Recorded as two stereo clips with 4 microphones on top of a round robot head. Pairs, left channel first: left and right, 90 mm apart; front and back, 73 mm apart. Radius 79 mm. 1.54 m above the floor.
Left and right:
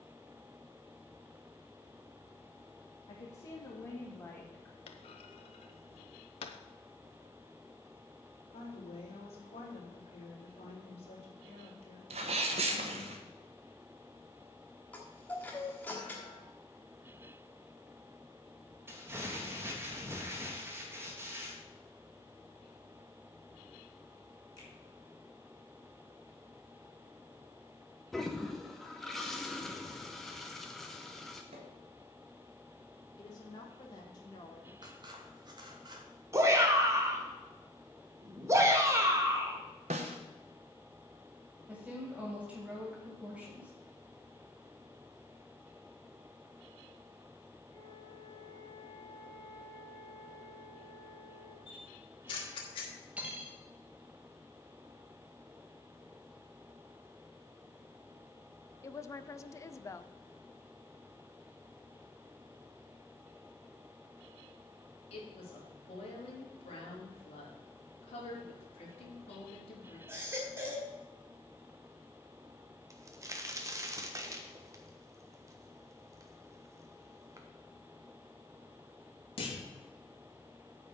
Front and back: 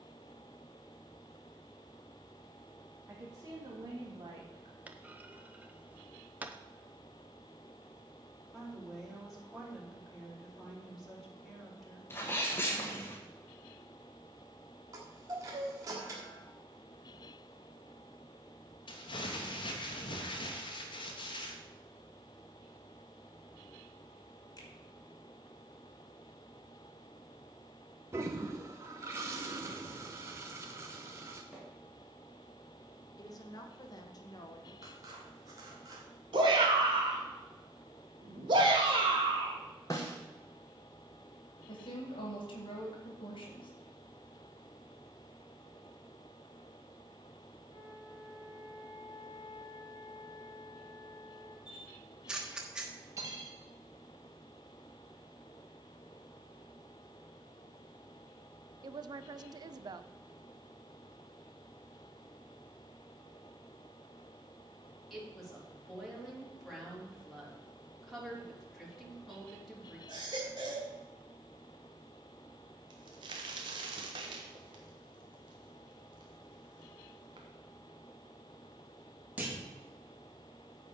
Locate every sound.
3.1 s a woman speaking: 120° left, 1.3 m; by 4.8 s 165° left, 1.8 m
4.9 s a clunk: 110° left, 0.7 m
8.5 s a woman speaking: 90° left, 4 m
12.1 s a sneeze: 70° right, 1.3 m
14.9 s a chime: 155° left, 1.3 m
18.9 s crumpling: 25° right, 1.2 m
24.6 s a finger snap: 35° left, 2 m
28.1 s a toilet flushing: 175° left, 0.6 m
31.5 s a pop: 95° right, 1.9 m
33.2 s a woman speaking: 30° left, 1.3 m
34.8 s scissors: 135° right, 1.7 m
36.3 s a shout: 150° right, 2 m
39.9 s a snare drum: 70° right, 0.8 m
41.7 s a woman speaking: 10° right, 1.7 m
47.7 s a flute: 30° left, 2.5 m
51.7 s a camera shutter: 100° left, 1.3 m
53.2 s cutlery clinking: 155° right, 0.7 m
58.8 s a woman speaking: 150° left, 0.6 m
65.1 s a woman speaking: 85° left, 4 m
70.1 s a baby crying: 145° right, 1.4 m
72.9 s a crack: 150° right, 1.2 m
79.4 s a clunk: 105° left, 2.5 m